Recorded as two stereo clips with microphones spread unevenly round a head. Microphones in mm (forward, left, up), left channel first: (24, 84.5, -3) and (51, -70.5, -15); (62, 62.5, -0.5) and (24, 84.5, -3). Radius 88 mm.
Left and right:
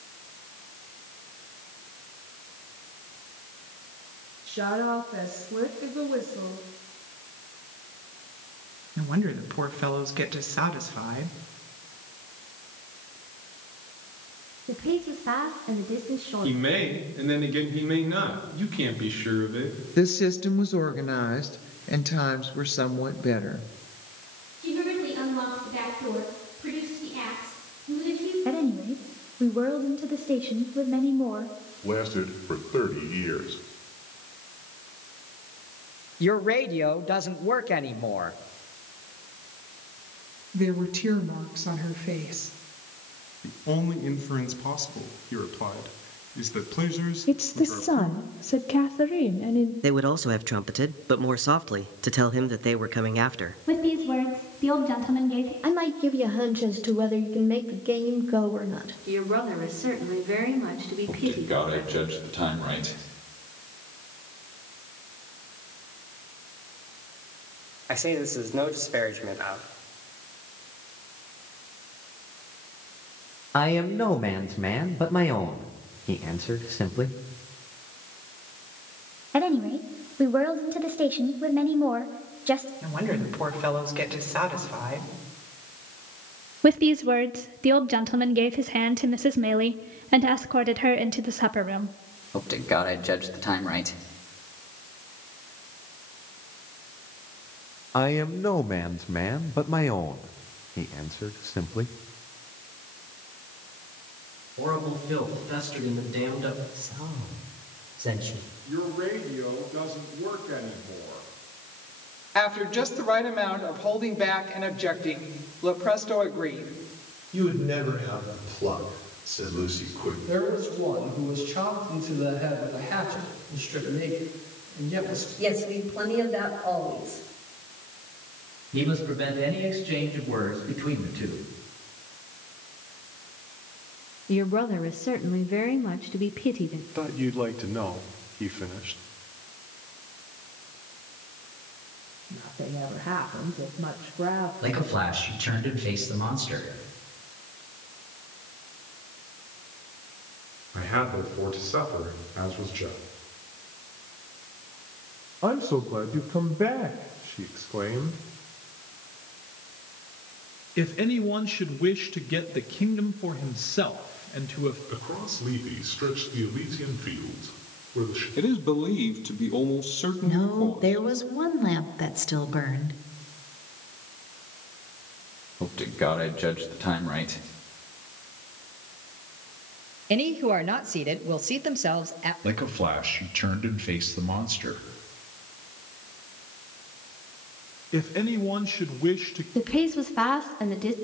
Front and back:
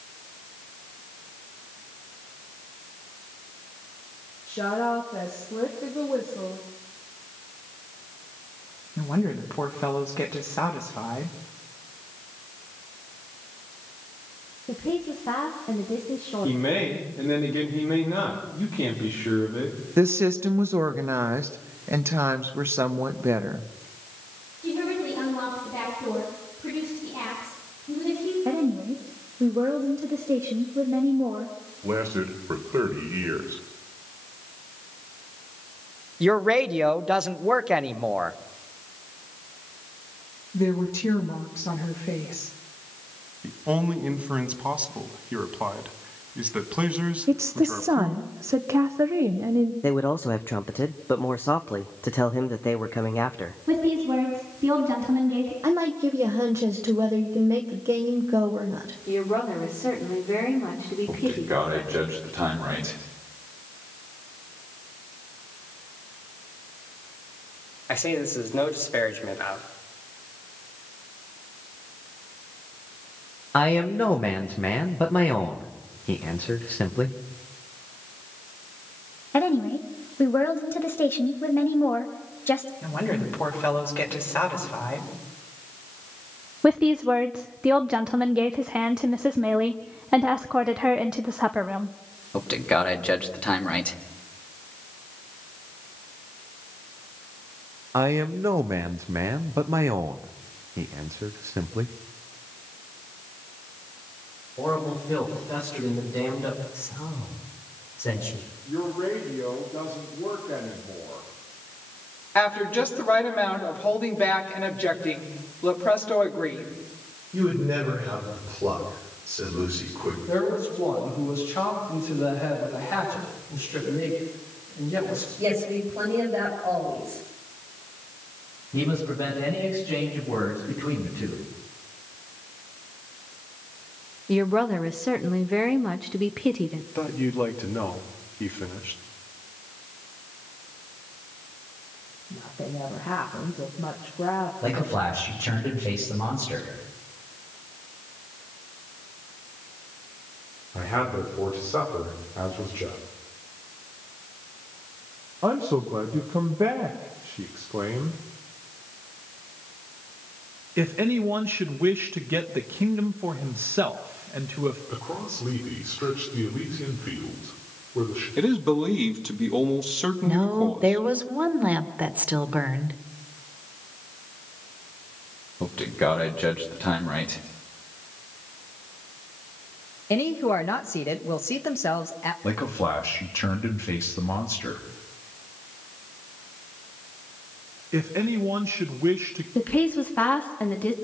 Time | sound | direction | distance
4.5 | a woman speaking | 65° right | 2 m
9.0 | a woman speaking | 95° right | 1.8 m
14.7 | a woman speaking | 70° right | 1.7 m
16.4 | a man speaking | 95° right | 3.5 m
20.0 | a woman speaking | 130° left | 1.1 m
24.6 | a woman speaking | 90° right | 9.5 m
28.4 | a woman speaking | 160° right | 2.5 m
31.8 | a man speaking | 170° left | 2 m
36.2 | a man speaking | 75° left | 1.2 m
40.5 | a woman speaking | 55° right | 2.5 m
43.4 | a man speaking | 90° left | 2.0 m
47.3 | a woman speaking | 160° left | 0.9 m
49.8 | a man speaking | 100° right | 0.6 m
53.7 | a woman speaking | straight behind | 3 m
55.6 | a woman speaking | 160° right | 1.6 m
59.1 | a woman speaking | 75° right | 4 m
61.1 | a man speaking | 140° right | 3.5 m
67.9 | a man speaking | 5° right | 2.5 m
73.5 | a man speaking | 25° left | 1.5 m
79.3 | a woman speaking | straight ahead | 2.5 m
82.8 | a woman speaking | straight ahead | 6.5 m
86.6 | a woman speaking | 130° right | 0.7 m
92.3 | a man speaking | 30° left | 2.5 m
97.9 | a man speaking | 175° left | 0.7 m
104.6 | a man speaking | 105° right | 7 m
106.7 | a man speaking | 20° right | 7 m
108.7 | a man speaking | 85° right | 4 m
112.3 | a woman speaking | 10° left | 4.5 m
117.3 | a man speaking | 140° right | 6 m
120.3 | a man speaking | 50° right | 9.5 m
125.4 | a woman speaking | 160° right | 6.5 m
128.7 | a man speaking | 75° right | 9 m
134.3 | a woman speaking | 60° left | 1.0 m
136.9 | a man speaking | 5° left | 2.5 m
142.3 | a woman speaking | 55° right | 1.8 m
144.6 | a man speaking | 85° right | 6.5 m
150.7 | a man speaking | 90° right | 5.5 m
155.4 | a man speaking | 155° right | 1.4 m
160.8 | a man speaking | 130° left | 1.1 m
164.9 | a man speaking | 110° right | 4 m
168.4 | a man speaking | 55° left | 1.9 m
170.2 | a woman speaking | 95° left | 1.6 m
175.6 | a man speaking | 20° left | 1.9 m
180.1 | a woman speaking | 40° right | 1.2 m
182.4 | a man speaking | 45° right | 2.5 m
187.9 | a man speaking | 170° left | 1.2 m
189.6 | a woman speaking | 15° left | 2 m